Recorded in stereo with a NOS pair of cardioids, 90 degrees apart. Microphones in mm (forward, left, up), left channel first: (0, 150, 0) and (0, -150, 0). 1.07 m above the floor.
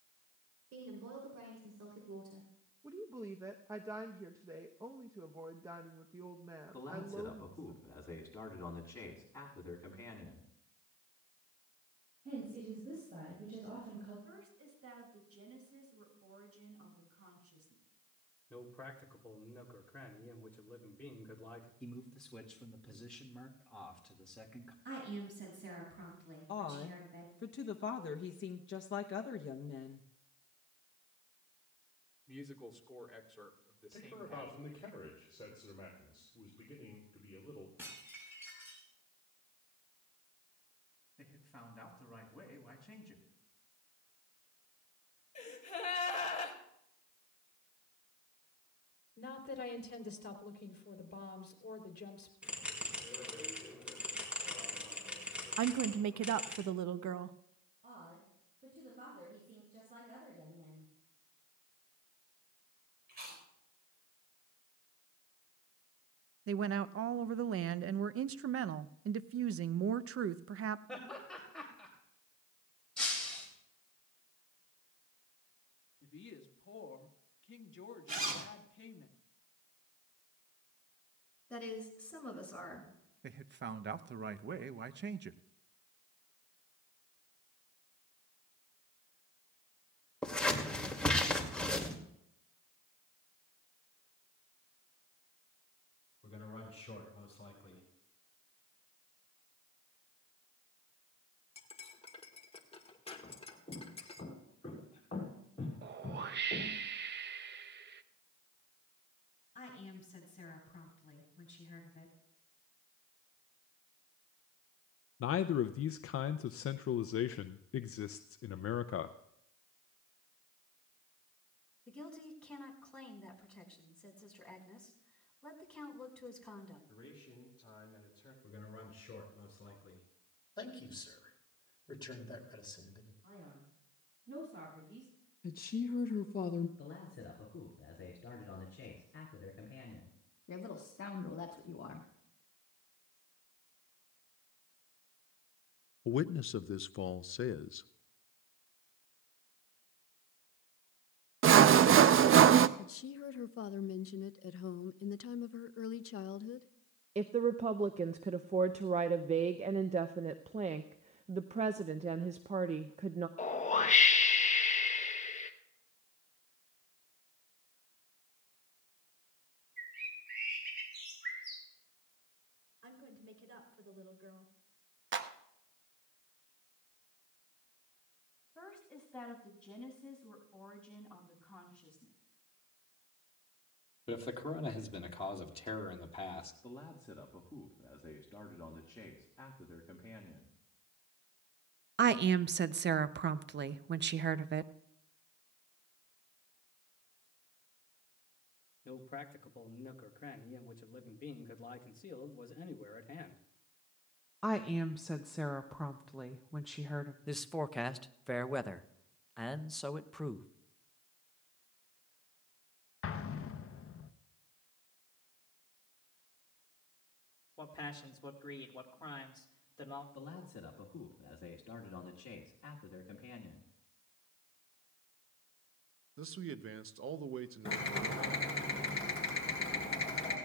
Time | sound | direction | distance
0.7 | a woman speaking | 65° right | 3.5 m
2.8 | a woman speaking | 10° right | 0.9 m
6.7 | a man speaking | 10° left | 8.5 m
12.2 | a woman speaking | 30° right | 7.5 m
14.2 | a woman speaking | 50° right | 7 m
18.5 | a man speaking | 5° left | 3 m
21.8 | a man speaking | 5° left | 2 m
24.9 | a woman speaking | 35° right | 7 m
26.5 | a woman speaking | 40° left | 0.9 m
32.3 | a woman speaking | straight ahead | 3 m
33.9 | a man speaking | 15° left | 3.5 m
37.8 | dishes clattering | 5° right | 9 m
41.2 | a man speaking | straight ahead | 8.5 m
45.4 | a gasp | 25° left | 2.5 m
49.2 | a woman speaking | 35° left | 3 m
52.4 | a bell | 5° right | 4.5 m
55.6 | a woman speaking | 65° right | 0.9 m
57.8 | a woman speaking | 30° right | 7 m
63.1 | chewing | 30° right | 5 m
66.5 | a woman speaking | 50° right | 0.7 m
70.9 | laughter | straight ahead | 2.5 m
73.0 | breaking glass | straight ahead | 10 m
76.0 | a woman speaking | 40° left | 1.7 m
78.1 | a zipper | 25° right | 2.5 m
81.5 | a woman speaking | 5° left | 6.5 m
83.2 | a man speaking | 40° right | 0.7 m
90.2 | scissors | 5° left | 2 m
96.2 | a man speaking | 20° left | 9 m
101.5 | cutlery clinking | 20° left | 1.6 m
103.2 | footsteps | 20° left | 6.5 m
105.8 | a whoosh | 35° right | 0.7 m
109.5 | a woman speaking | 25° left | 9.5 m
115.2 | a man speaking | 50° left | 0.5 m
121.9 | a woman speaking | 5° left | 5 m
126.9 | a man speaking | 15° left | 7.5 m
128.4 | a man speaking | 40° left | 3.5 m
130.6 | a man speaking | 15° left | 4.5 m
133.2 | a man speaking | 40° right | 8 m
135.4 | a woman speaking | 30° left | 0.9 m
136.8 | a man speaking | 50° left | 3 m
140.5 | a woman speaking | 45° left | 1.5 m
146.1 | a man speaking | 45° left | 0.5 m
151.4 | sawing | 45° right | 0.6 m
152.8 | a woman speaking | 50° left | 0.6 m
157.2 | a woman speaking | 25° right | 0.6 m
163.4 | a whoosh | 25° left | 0.9 m
169.8 | a bird | 35° right | 5 m
172.8 | a woman speaking | 45° right | 3.5 m
175.1 | a clap | 40° right | 0.9 m
178.6 | a woman speaking | 5° left | 6.5 m
184.1 | a man speaking | 20° left | 2.5 m
186.6 | a man speaking | 10° left | 1.8 m
192.0 | a woman speaking | 35° right | 0.6 m
198.8 | a man speaking | 30° left | 1.4 m
204.4 | a woman speaking | straight ahead | 0.7 m
207.3 | a man speaking | straight ahead | 0.7 m
213.0 | an explosion | 45° left | 0.9 m
217.6 | a man speaking | 15° left | 2.5 m
220.1 | a man speaking | 50° left | 1.6 m
226.2 | a man speaking | 45° right | 0.8 m
227.7 | typing on a keyboard | 20° left | 9.5 m